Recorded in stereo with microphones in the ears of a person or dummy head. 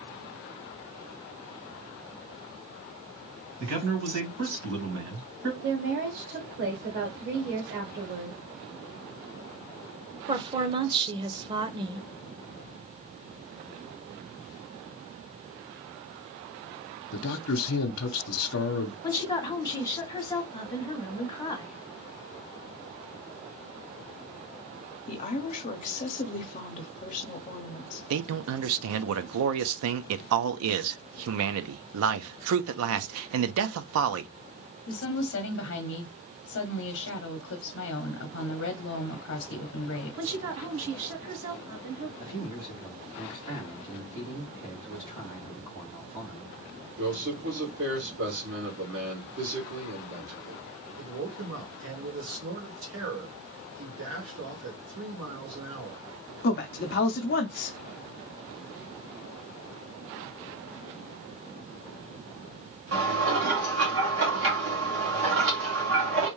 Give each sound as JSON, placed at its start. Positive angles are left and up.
{"t": 3.6, "sound": "a man speaking", "side_deg": -60, "distance_m": 1.9}
{"t": 5.6, "sound": "a woman speaking", "side_deg": -50, "distance_m": 1.3}
{"t": 10.3, "sound": "a woman speaking", "side_deg": -20, "distance_m": 0.6}
{"t": 17.1, "sound": "a man speaking", "side_deg": 70, "distance_m": 0.7}
{"t": 19.0, "sound": "a woman speaking", "side_deg": 15, "distance_m": 1.2}
{"t": 25.1, "sound": "a woman speaking", "side_deg": 30, "distance_m": 0.9}
{"t": 28.1, "sound": "a man speaking", "side_deg": -85, "distance_m": 0.5}
{"t": 34.9, "sound": "a woman speaking", "side_deg": 65, "distance_m": 0.8}
{"t": 40.2, "sound": "a woman speaking", "side_deg": -75, "distance_m": 1.3}
{"t": 42.2, "sound": "a man speaking", "side_deg": -20, "distance_m": 1.2}
{"t": 47.0, "sound": "a man speaking", "side_deg": -80, "distance_m": 2.0}
{"t": 51.0, "sound": "a man speaking", "side_deg": -70, "distance_m": 1.8}
{"t": 56.4, "sound": "a man speaking", "side_deg": 40, "distance_m": 0.6}
{"t": 62.9, "sound": "dishes clattering", "side_deg": -55, "distance_m": 1.4}